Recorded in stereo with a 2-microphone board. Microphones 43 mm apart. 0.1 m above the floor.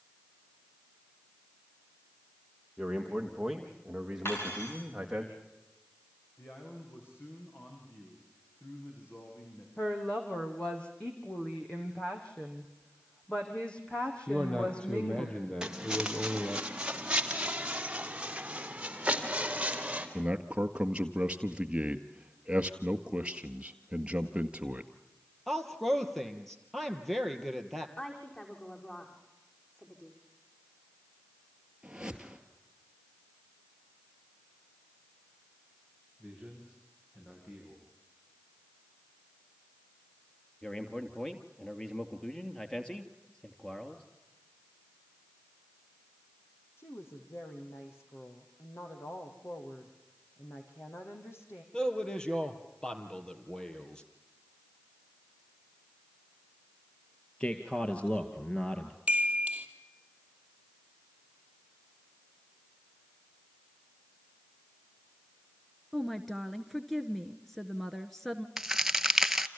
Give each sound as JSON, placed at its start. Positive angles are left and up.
{"t": 2.8, "sound": "a man speaking", "side_deg": 0, "distance_m": 3.5}
{"t": 4.2, "sound": "cutlery clinking", "side_deg": 70, "distance_m": 7.5}
{"t": 6.4, "sound": "a man speaking", "side_deg": 60, "distance_m": 8.0}
{"t": 9.8, "sound": "a woman speaking", "side_deg": 25, "distance_m": 4.5}
{"t": 14.3, "sound": "a man speaking", "side_deg": 25, "distance_m": 3.0}
{"t": 15.6, "sound": "footsteps", "side_deg": -15, "distance_m": 2.0}
{"t": 20.1, "sound": "a man speaking", "side_deg": -25, "distance_m": 1.7}
{"t": 25.5, "sound": "a woman speaking", "side_deg": 5, "distance_m": 2.5}
{"t": 28.0, "sound": "a woman speaking", "side_deg": 25, "distance_m": 6.5}
{"t": 31.8, "sound": "a whoosh", "side_deg": -15, "distance_m": 2.5}
{"t": 36.2, "sound": "a man speaking", "side_deg": 15, "distance_m": 9.0}
{"t": 40.6, "sound": "a man speaking", "side_deg": 20, "distance_m": 2.5}
{"t": 46.8, "sound": "a woman speaking", "side_deg": 75, "distance_m": 5.0}
{"t": 51.7, "sound": "a man speaking", "side_deg": 15, "distance_m": 3.0}
{"t": 57.4, "sound": "a man speaking", "side_deg": 30, "distance_m": 2.0}
{"t": 59.1, "sound": "a chime", "side_deg": -25, "distance_m": 3.0}
{"t": 65.9, "sound": "a woman speaking", "side_deg": 5, "distance_m": 1.2}
{"t": 68.6, "sound": "a crack", "side_deg": -10, "distance_m": 0.9}